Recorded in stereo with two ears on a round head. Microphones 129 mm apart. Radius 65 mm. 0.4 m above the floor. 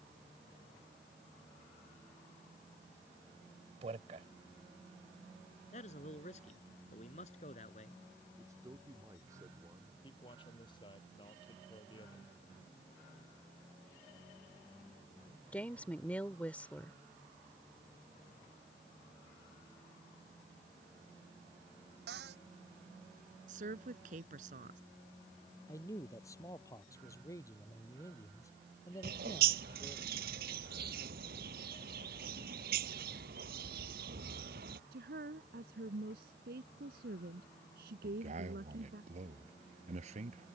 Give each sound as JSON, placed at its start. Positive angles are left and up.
{"t": 3.8, "sound": "a man speaking", "side_deg": -45}
{"t": 5.7, "sound": "a man speaking", "side_deg": 50}
{"t": 8.4, "sound": "a man speaking", "side_deg": -20}
{"t": 10.0, "sound": "a man speaking", "side_deg": 35}
{"t": 15.5, "sound": "a woman speaking", "side_deg": 10}
{"t": 22.1, "sound": "a cupboard door", "side_deg": -85}
{"t": 23.5, "sound": "a woman speaking", "side_deg": -60}
{"t": 25.7, "sound": "a man speaking", "side_deg": 20}
{"t": 29.0, "sound": "a bird", "side_deg": -70}
{"t": 34.9, "sound": "a woman speaking", "side_deg": -70}
{"t": 38.0, "sound": "a man speaking", "side_deg": -50}